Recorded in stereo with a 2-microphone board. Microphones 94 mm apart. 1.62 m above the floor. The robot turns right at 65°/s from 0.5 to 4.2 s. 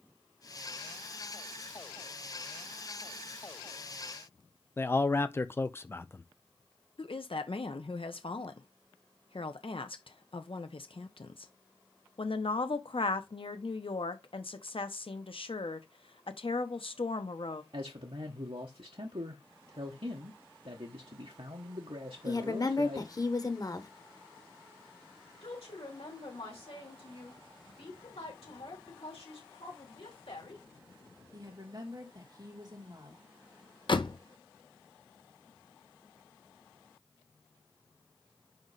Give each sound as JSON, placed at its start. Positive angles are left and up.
{"t": 4.8, "sound": "a man speaking", "side_deg": 25, "distance_m": 0.6}
{"t": 7.0, "sound": "a woman speaking", "side_deg": 65, "distance_m": 1.0}
{"t": 12.2, "sound": "a woman speaking", "side_deg": 65, "distance_m": 1.0}
{"t": 17.7, "sound": "a man speaking", "side_deg": -70, "distance_m": 1.0}
{"t": 22.2, "sound": "a woman speaking", "side_deg": 40, "distance_m": 1.0}
{"t": 25.4, "sound": "a woman speaking", "side_deg": 80, "distance_m": 3.5}
{"t": 31.3, "sound": "a woman speaking", "side_deg": -45, "distance_m": 2.5}
{"t": 33.9, "sound": "a door slam", "side_deg": 55, "distance_m": 0.8}